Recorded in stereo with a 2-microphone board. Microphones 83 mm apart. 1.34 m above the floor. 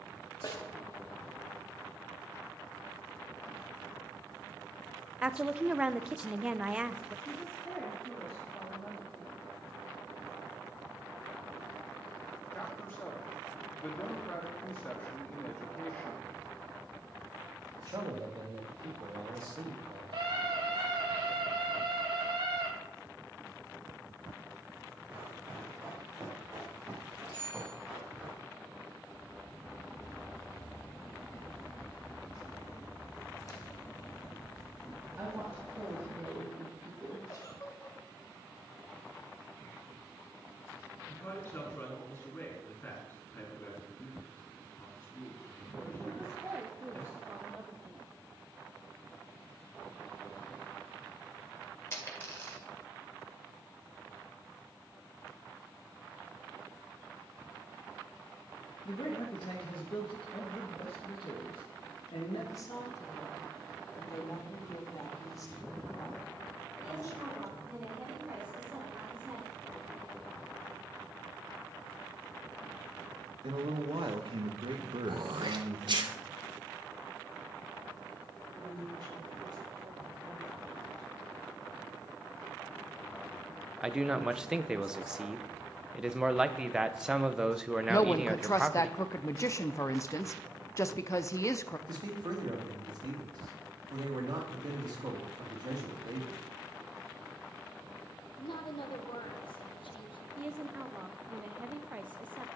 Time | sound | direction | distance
0.4 | a snare drum | 50° left (ahead or behind) | 1.4 m
5.2 | a woman speaking | 10° right (ahead or behind) | 0.5 m
7.2 | a woman speaking | 15° left (ahead or behind) | 2 m
12.5 | a man speaking | 25° left (ahead or behind) | 1.9 m
17.8 | a man speaking | 50° right (ahead or behind) | 2 m
20.1 | a scream | 80° right | 7 m
25.1 | running footsteps | 30° right (ahead or behind) | 5.5 m
27.3 | a bell | 45° left (ahead or behind) | 5 m
29.1 | footsteps | centre (ahead or behind) | 2 m
35.2 | a woman speaking | 25° right (ahead or behind) | 2.5 m
37.3 | a giggle | 40° left (ahead or behind) | 1.7 m
41.1 | a man speaking | 30° left (ahead or behind) | 4.5 m
46.0 | a woman speaking | 30° right (ahead or behind) | 1.0 m
51.9 | a dropped coin | 30° left (ahead or behind) | 2.0 m
58.9 | a man speaking | 85° left | 1.5 m
62.5 | a woman speaking | 40° left (ahead or behind) | 2 m
66.8 | a woman speaking | 20° right (ahead or behind) | 7 m
73.4 | a man speaking | 80° right | 1.4 m
75.1 | throat clearing | 65° right (ahead or behind) | 0.8 m
78.5 | a woman speaking | 60° right (ahead or behind) | 4.5 m
83.8 | a man speaking | 10° right (ahead or behind) | 0.7 m
87.9 | a woman speaking | 35° left (ahead or behind) | 0.5 m
91.9 | a man speaking | 55° right (ahead or behind) | 2 m
98.4 | a woman speaking | 75° left (ahead or behind) | 1.3 m
100.4 | a woman speaking | 20° right (ahead or behind) | 0.8 m